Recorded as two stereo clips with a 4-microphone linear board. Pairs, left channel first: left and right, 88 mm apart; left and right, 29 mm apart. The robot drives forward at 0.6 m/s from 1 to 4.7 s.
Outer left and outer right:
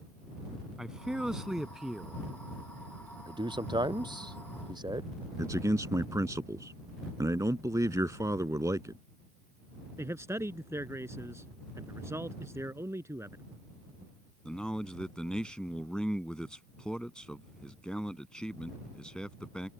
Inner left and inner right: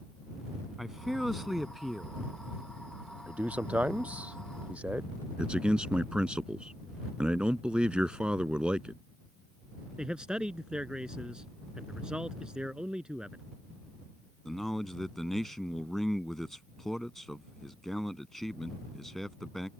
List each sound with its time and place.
0.8 s a man speaking: 5° right (ahead or behind)
3.3 s a man speaking: 60° right (ahead or behind); by 5.1 s 55° right (ahead or behind)
5.4 s a man speaking: 40° right (ahead or behind)
10.0 s a man speaking: 30° right (ahead or behind)
14.4 s a man speaking: 10° left (ahead or behind)